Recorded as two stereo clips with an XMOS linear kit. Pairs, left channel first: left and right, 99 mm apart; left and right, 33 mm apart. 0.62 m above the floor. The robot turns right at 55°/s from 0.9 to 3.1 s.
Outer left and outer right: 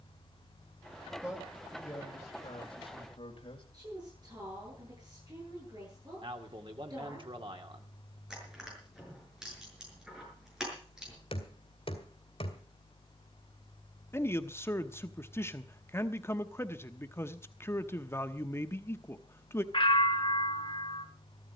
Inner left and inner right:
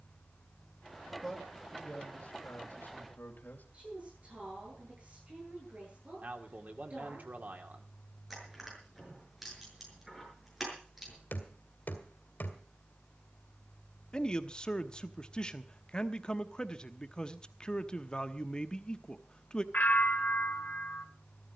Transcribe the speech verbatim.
But she added uh, in protest. She is tall and extremely graceful. Now we've only one dark. man to rely on. Any absurd superstition can become accredited because its curative value may be equal to a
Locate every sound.
1.2 s a man speaking: 15° right, 2 m; by 3.6 s 85° left, 2 m
3.7 s a woman speaking: 40° right (ahead or behind), 10 m
6.2 s a man speaking: 55° right (ahead or behind), 2.0 m
8.3 s crushing: 5° right (ahead or behind), 7 m
11.3 s knocking: 70° left (ahead or behind), 2 m
14.1 s a man speaking: 25° left (ahead or behind), 1.0 m
19.7 s a bell: 60° left (ahead or behind), 0.9 m